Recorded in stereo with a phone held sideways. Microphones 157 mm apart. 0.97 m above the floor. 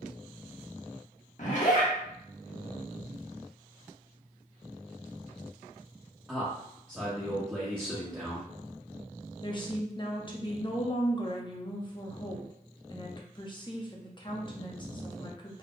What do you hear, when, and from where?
1.4 s a zipper: 55° left (ahead or behind), 1.2 m
6.3 s a man speaking: 10° right (ahead or behind), 0.9 m
9.4 s a woman speaking: 30° left (ahead or behind), 0.7 m